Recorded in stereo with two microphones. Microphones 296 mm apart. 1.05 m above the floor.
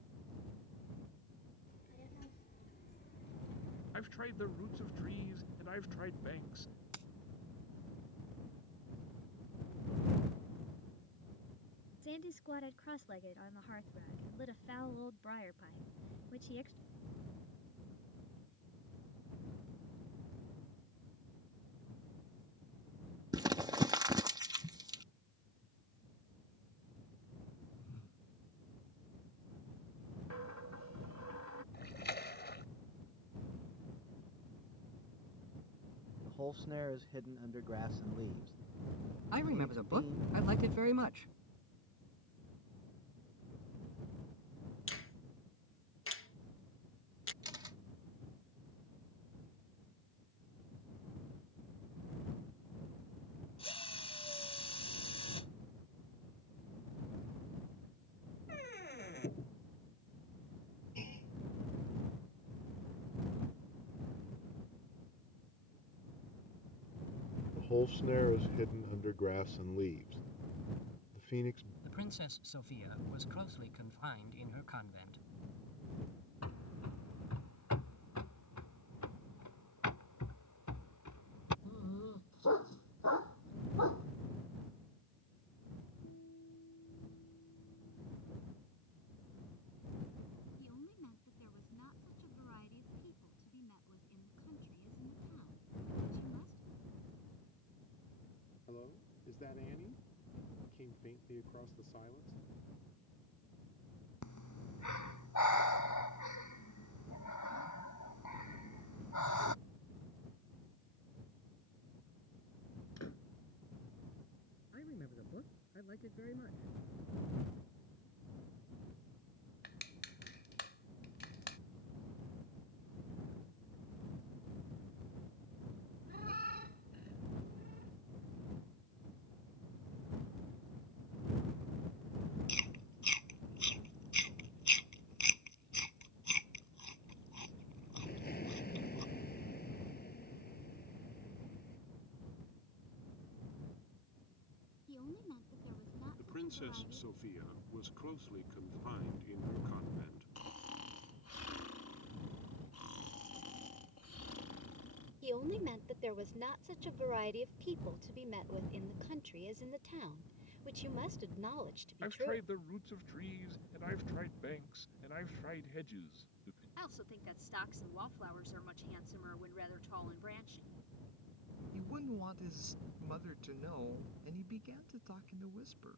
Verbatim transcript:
I've tried the roots of trees, and I've tried banks. Sandy squatted cross-legged on the hearthrug and lit a foul old briar pipe, which he ext- The whole snare is hidden under grass and leaves. I remember the book. I liked it very much. The whole snare is hidden under grass and leaves. The phoenix... The Princess Sophia was closely confined in her convent. He only meant that there was not such a variety of people to be met with in the country as in the town. But you must... Hello? Is that Annie? Came faintly across the silence. I remember the book. I liked it very much. The Princess Sophia was closely confined in her convent. He only meant that there was not such a variety of people to be met with in the country as in the town, which you must acknowledge to be I've true. I've tried the roots of trees, and I've tried banks, and I've tried hedges. I also think that stocks and wallflowers are much handsomer when rather tall and branchy. He wouldn't want his mother to know, and he began to talk in a whisper.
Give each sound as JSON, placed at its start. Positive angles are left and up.
{"t": 1.7, "sound": "a child speaking", "side_deg": 30}
{"t": 3.9, "sound": "a man speaking", "side_deg": 50}
{"t": 6.9, "sound": "keys jangling", "side_deg": -80}
{"t": 12.0, "sound": "a woman speaking", "side_deg": 40}
{"t": 23.3, "sound": "crumpling", "side_deg": -15}
{"t": 27.8, "sound": "a whoosh", "side_deg": 85}
{"t": 30.3, "sound": "a dropped coin", "side_deg": -65}
{"t": 31.7, "sound": "a splash", "side_deg": 35}
{"t": 36.2, "sound": "a man speaking", "side_deg": -15}
{"t": 39.3, "sound": "a man speaking", "side_deg": -75}
{"t": 44.9, "sound": "a finger snap", "side_deg": 45}
{"t": 47.4, "sound": "a camera shutter", "side_deg": -15}
{"t": 53.6, "sound": "a drill", "side_deg": 20}
{"t": 58.5, "sound": "a squeak", "side_deg": 35}
{"t": 61.0, "sound": "a clunk", "side_deg": 65}
{"t": 67.5, "sound": "a man speaking", "side_deg": 25}
{"t": 71.8, "sound": "a man speaking", "side_deg": 80}
{"t": 76.4, "sound": "running footsteps", "side_deg": 55}
{"t": 81.7, "sound": "a dog barking", "side_deg": 65}
{"t": 86.0, "sound": "a guitar", "side_deg": 75}
{"t": 90.6, "sound": "a woman speaking", "side_deg": 80}
{"t": 98.7, "sound": "a man speaking", "side_deg": 25}
{"t": 104.2, "sound": "breathing", "side_deg": 85}
{"t": 113.0, "sound": "a door slam", "side_deg": 60}
{"t": 114.7, "sound": "a man speaking", "side_deg": 35}
{"t": 119.6, "sound": "crushing", "side_deg": 35}
{"t": 126.1, "sound": "a cat meowing", "side_deg": -30}
{"t": 132.5, "sound": "chewing", "side_deg": 75}
{"t": 138.1, "sound": "an explosion", "side_deg": 30}
{"t": 144.9, "sound": "a woman speaking", "side_deg": 15}
{"t": 146.2, "sound": "a man speaking", "side_deg": 70}
{"t": 150.3, "sound": "snoring", "side_deg": 55}
{"t": 155.2, "sound": "a woman speaking", "side_deg": -25}
{"t": 162.0, "sound": "a man speaking", "side_deg": 40}
{"t": 166.8, "sound": "a woman speaking", "side_deg": 80}
{"t": 171.7, "sound": "a woman speaking", "side_deg": -65}